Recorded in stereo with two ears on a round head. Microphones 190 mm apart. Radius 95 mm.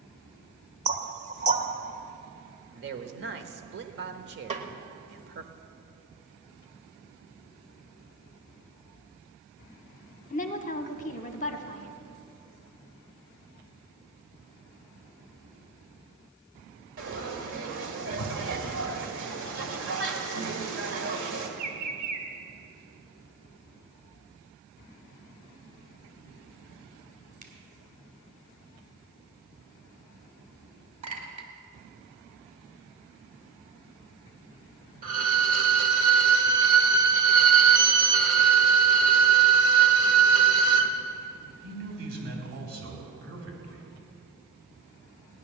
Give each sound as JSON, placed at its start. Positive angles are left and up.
{"t": 0.8, "sound": "knocking", "side_deg": -30, "distance_m": 1.4}
{"t": 2.7, "sound": "a man speaking", "side_deg": -50, "distance_m": 1.3}
{"t": 4.5, "sound": "a snare drum", "side_deg": -30, "distance_m": 1.2}
{"t": 10.3, "sound": "a woman speaking", "side_deg": 35, "distance_m": 0.8}
{"t": 17.0, "sound": "frying", "side_deg": -60, "distance_m": 2.0}
{"t": 21.6, "sound": "a bird", "side_deg": -40, "distance_m": 1.9}
{"t": 27.4, "sound": "a finger snap", "side_deg": -40, "distance_m": 2.5}
{"t": 31.0, "sound": "a clink", "side_deg": -35, "distance_m": 2.0}
{"t": 35.0, "sound": "a violin", "side_deg": -35, "distance_m": 1.6}
{"t": 41.6, "sound": "a man speaking", "side_deg": -50, "distance_m": 4.0}